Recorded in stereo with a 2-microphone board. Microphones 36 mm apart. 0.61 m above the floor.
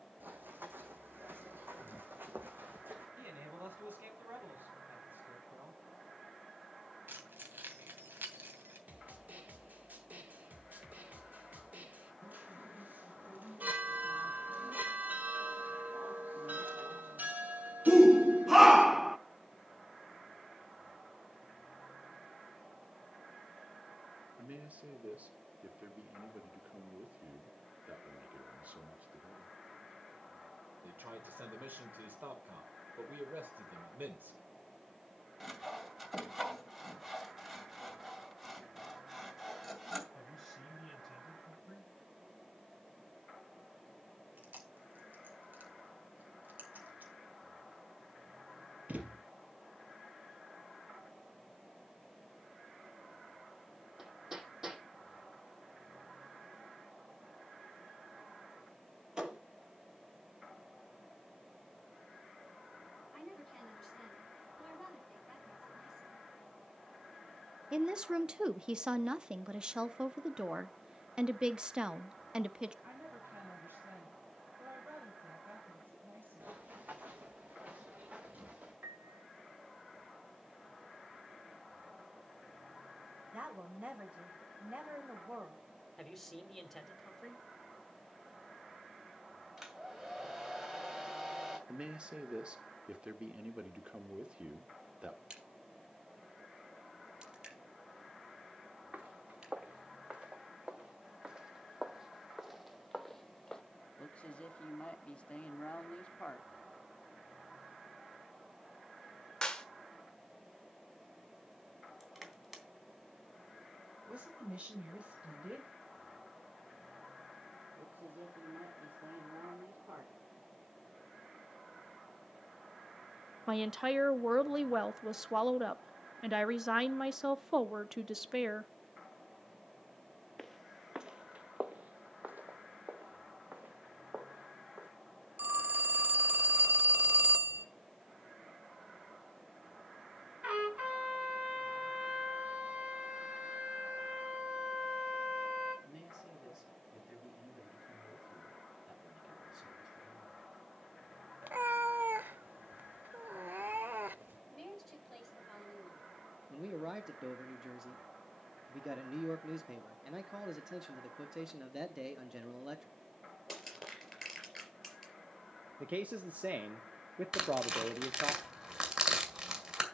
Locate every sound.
0.2 s running footsteps: 60° right (ahead or behind), 1.9 m
3.2 s a man speaking: 70° right (ahead or behind), 3.5 m
7.1 s keys jangling: 65° right (ahead or behind), 2.5 m
8.9 s a snare drum: 50° right (ahead or behind), 2.0 m
12.2 s a chime: 50° right (ahead or behind), 3 m
17.9 s a shout: 5° right (ahead or behind), 0.6 m
24.4 s a man speaking: 40° right (ahead or behind), 1.8 m
30.8 s a man speaking: 60° right (ahead or behind), 1.9 m
35.4 s sawing: centre (ahead or behind), 2.5 m
40.1 s a man speaking: centre (ahead or behind), 7 m
44.4 s chewing: 60° right (ahead or behind), 2.5 m
48.9 s a thud: 40° right (ahead or behind), 3 m
54.0 s hammering: 15° right (ahead or behind), 7 m
59.2 s a thud: 20° right (ahead or behind), 5.5 m
63.1 s a woman speaking: centre (ahead or behind), 5.5 m
67.7 s a woman speaking: 20° right (ahead or behind), 0.6 m
72.8 s a woman speaking: 75° right (ahead or behind), 3 m
76.4 s running footsteps: 50° right (ahead or behind), 2 m; by 78.7 s 40° right (ahead or behind), 4 m
78.8 s a piano: 55° right (ahead or behind), 0.9 m
83.3 s a woman speaking: 35° right (ahead or behind), 3.5 m
86.0 s a man speaking: 5° left (ahead or behind), 1.7 m
89.6 s a hair dryer: 15° right (ahead or behind), 2.5 m
91.7 s a man speaking: 25° right (ahead or behind), 1.2 m
95.3 s a crack: 25° right (ahead or behind), 5.5 m
98.9 s footsteps: 35° right (ahead or behind), 3 m; by 103.6 s 20° left (ahead or behind), 1.2 m
104.0 s a man speaking: 35° left (ahead or behind), 0.9 m
109.4 s a clap: 20° left (ahead or behind), 1.4 m
112.0 s crushing: 5° right (ahead or behind), 2.5 m
114.1 s a woman speaking: 35° right (ahead or behind), 2.5 m
117.8 s a man speaking: 65° right (ahead or behind), 2.5 m
123.5 s a woman speaking: 10° right (ahead or behind), 0.5 m
130.4 s footsteps: 10° left (ahead or behind), 0.6 m; by 134.9 s 60° right (ahead or behind), 2.5 m
135.4 s a phone ringing: 55° right (ahead or behind), 0.9 m
140.4 s a trumpet: 35° right (ahead or behind), 4.5 m
145.8 s a man speaking: 15° right (ahead or behind), 4.5 m
151.4 s a cat meowing: 60° right (ahead or behind), 0.6 m
154.5 s a woman speaking: centre (ahead or behind), 4.5 m
156.5 s a man speaking: 15° right (ahead or behind), 0.8 m
163.5 s crushing: centre (ahead or behind), 3.5 m
165.8 s a man speaking: 45° right (ahead or behind), 0.7 m
167.3 s tearing paper: 20° right (ahead or behind), 2 m